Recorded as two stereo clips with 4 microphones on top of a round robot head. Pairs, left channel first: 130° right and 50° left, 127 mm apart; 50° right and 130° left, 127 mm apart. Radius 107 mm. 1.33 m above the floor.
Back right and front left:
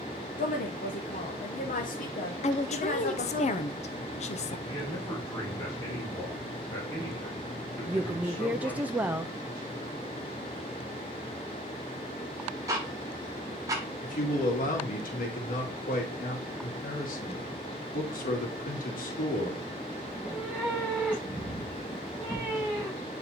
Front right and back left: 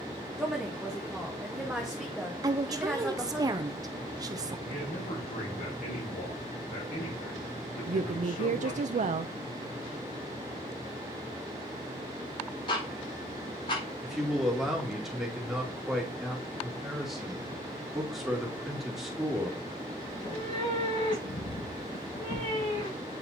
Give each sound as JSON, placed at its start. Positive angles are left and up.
{"t": 0.4, "sound": "a woman speaking", "azimuth_deg": -145, "distance_m": 1.2}
{"t": 2.4, "sound": "a woman speaking", "azimuth_deg": -165, "distance_m": 0.7}
{"t": 4.7, "sound": "a man speaking", "azimuth_deg": -60, "distance_m": 3.5}
{"t": 7.9, "sound": "a woman speaking", "azimuth_deg": 125, "distance_m": 0.5}
{"t": 12.7, "sound": "ticking", "azimuth_deg": -10, "distance_m": 0.9}
{"t": 14.0, "sound": "a man speaking", "azimuth_deg": -140, "distance_m": 2.5}
{"t": 20.1, "sound": "a cat meowing", "azimuth_deg": -30, "distance_m": 6.5}